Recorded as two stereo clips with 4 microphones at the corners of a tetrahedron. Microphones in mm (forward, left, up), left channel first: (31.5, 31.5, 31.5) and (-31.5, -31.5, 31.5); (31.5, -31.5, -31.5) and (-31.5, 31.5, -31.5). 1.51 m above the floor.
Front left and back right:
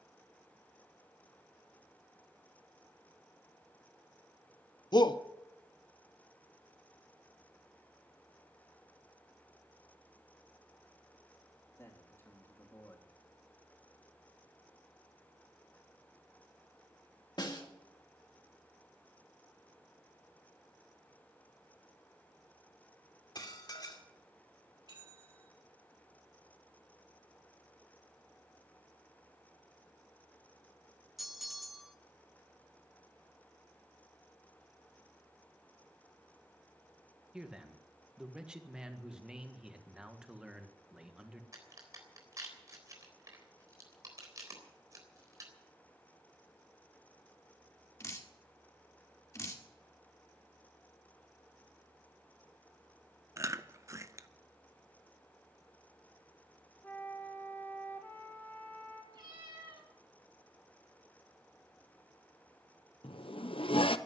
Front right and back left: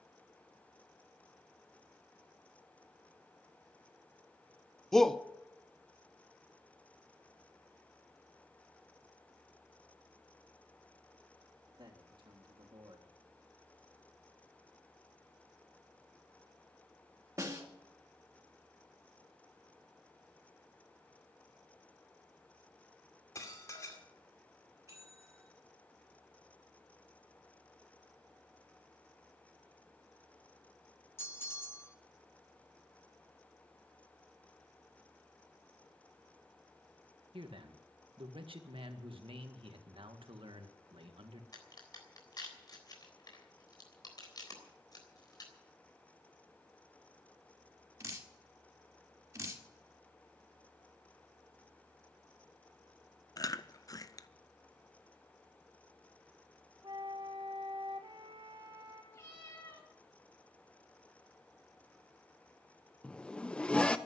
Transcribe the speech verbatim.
Oh! Then he turned to the boy. Here then, the wretched man whose name he had now to learn lay under...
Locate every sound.
4.9 s a shout: 40° left, 0.6 m
11.7 s a man speaking: 105° left, 3 m
17.4 s a snare drum: 80° left, 2 m
23.4 s dishes clattering: 5° left, 2.5 m
24.9 s a bell: 170° right, 2.5 m
31.2 s a bell: 50° right, 1.0 m
37.3 s a man speaking: 145° left, 1.6 m
41.5 s a crack: 85° right, 3.5 m
48.0 s dripping: 90° left, 1.6 m
53.4 s chewing: 80° right, 0.5 m
56.8 s a flute: 110° left, 2.5 m
59.1 s a cat meowing: 100° right, 5.5 m
63.0 s a zipper: 35° left, 0.7 m